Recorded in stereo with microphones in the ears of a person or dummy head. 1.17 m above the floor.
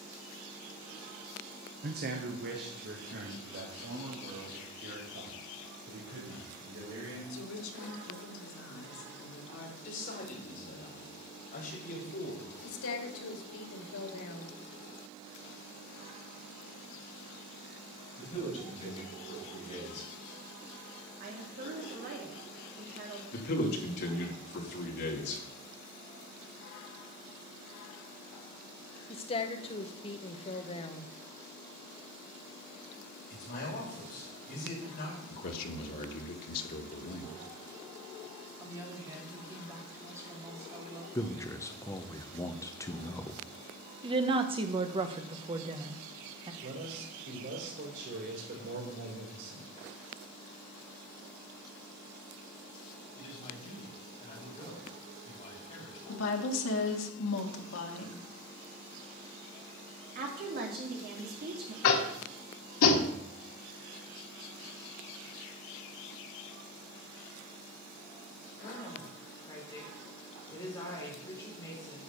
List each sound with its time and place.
1.8 s a man speaking: 45° right (ahead or behind), 0.9 m; by 7.2 s 55° right (ahead or behind), 6 m
7.3 s a woman speaking: 80° left, 3.5 m
9.8 s a man speaking: 45° left (ahead or behind), 4 m
12.6 s a woman speaking: 80° left, 2.5 m
18.2 s a man speaking: 35° left (ahead or behind), 5.5 m
21.2 s a woman speaking: 50° right (ahead or behind), 2.5 m
23.3 s a man speaking: 55° left (ahead or behind), 2.5 m
29.1 s a woman speaking: 30° left (ahead or behind), 1.0 m
33.3 s a man speaking: 50° left (ahead or behind), 5.5 m
35.3 s a man speaking: 50° left (ahead or behind), 1.2 m
38.6 s a woman speaking: 15° right (ahead or behind), 2.5 m
41.1 s a man speaking: 15° left (ahead or behind), 0.8 m
44.0 s a woman speaking: 25° right (ahead or behind), 1.1 m
46.6 s a man speaking: 70° right (ahead or behind), 3 m
53.1 s a man speaking: 30° left (ahead or behind), 6.5 m
56.1 s a woman speaking: 75° left (ahead or behind), 1.8 m
60.1 s a woman speaking: 45° right (ahead or behind), 2.5 m
61.8 s tapping: 80° left, 1.9 m
68.6 s a woman speaking: 20° left (ahead or behind), 4 m